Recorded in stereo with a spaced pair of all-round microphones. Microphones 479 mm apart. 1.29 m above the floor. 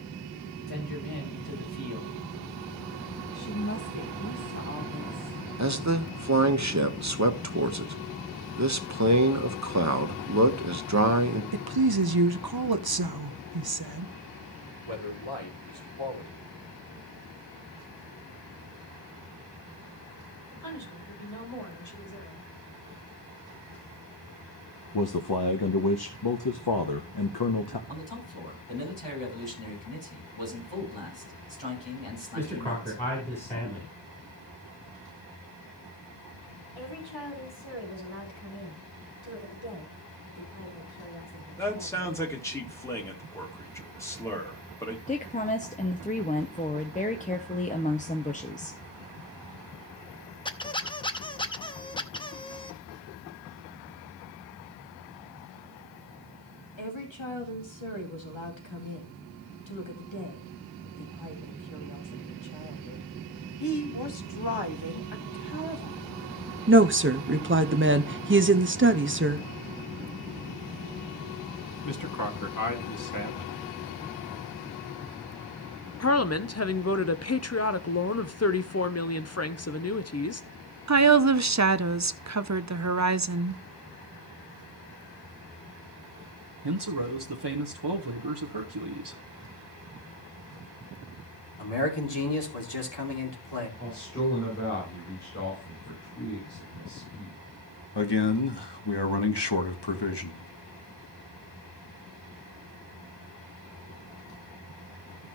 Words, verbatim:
Send your men into the field. She must get used to all this. As the flying ship swept towards it, this plain of cloud looked as dry and... It pleases you to call it so, he said. Whether light is quality. Punishment would be no more than she deserved. Was the flag under which both his father and Colonel Ta... On the top floor, the Military Revolutionary Committee was in full blast, striking and sniping. Mister Crocker eyed this sadly. Every child in Surrey was allowed to come in, till it was dead. That sounds like a cheap fling at the poor creature, a slur, but I... Dick promised, and the three went forward very carefully among some bushes. Every child in Surrey was allowed to come in, to look at the dead, the idle curiosity of childhood. He was driving a caravan. No, sir, replied the man. He is in the study, sir. Mister Crocker eyed his sadly. Parliament, having voted a patriotic loan of thirty-four million francs of annuities, piles of shadows covered the horizon. Hence arose the famous Twelve Labors of Hercules. American genius was just coming into play. While strolling about, he reached off for twigs and mesquite. Again, we are running short of provision.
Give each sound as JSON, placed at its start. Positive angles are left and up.
{"t": 0.7, "sound": "a man speaking", "side_deg": 50, "distance_m": 8.0}
{"t": 3.3, "sound": "a woman speaking", "side_deg": 35, "distance_m": 1.6}
{"t": 5.6, "sound": "a man speaking", "side_deg": -35, "distance_m": 1.1}
{"t": 11.5, "sound": "a woman speaking", "side_deg": -50, "distance_m": 0.8}
{"t": 14.8, "sound": "a man speaking", "side_deg": 85, "distance_m": 4.5}
{"t": 20.5, "sound": "a woman speaking", "side_deg": 40, "distance_m": 6.5}
{"t": 24.9, "sound": "a man speaking", "side_deg": 55, "distance_m": 0.9}
{"t": 27.9, "sound": "a man speaking", "side_deg": 70, "distance_m": 6.5}
{"t": 32.3, "sound": "a man speaking", "side_deg": 15, "distance_m": 4.0}
{"t": 36.8, "sound": "a woman speaking", "side_deg": 90, "distance_m": 4.5}
{"t": 41.6, "sound": "a man speaking", "side_deg": 5, "distance_m": 2.0}
{"t": 45.1, "sound": "a woman speaking", "side_deg": 15, "distance_m": 0.7}
{"t": 50.5, "sound": "a squeak", "side_deg": 10, "distance_m": 0.6}
{"t": 56.8, "sound": "a woman speaking", "side_deg": 75, "distance_m": 2.5}
{"t": 63.6, "sound": "a woman speaking", "side_deg": 60, "distance_m": 1.5}
{"t": 66.7, "sound": "a woman speaking", "side_deg": -25, "distance_m": 0.5}
{"t": 71.8, "sound": "a man speaking", "side_deg": 45, "distance_m": 1.7}
{"t": 76.0, "sound": "a woman speaking", "side_deg": 35, "distance_m": 0.7}
{"t": 80.9, "sound": "a woman speaking", "side_deg": -40, "distance_m": 0.5}
{"t": 86.6, "sound": "a man speaking", "side_deg": -55, "distance_m": 1.0}
{"t": 91.6, "sound": "a man speaking", "side_deg": 60, "distance_m": 2.5}
{"t": 93.8, "sound": "a man speaking", "side_deg": 35, "distance_m": 6.5}
{"t": 98.0, "sound": "a man speaking", "side_deg": 60, "distance_m": 1.3}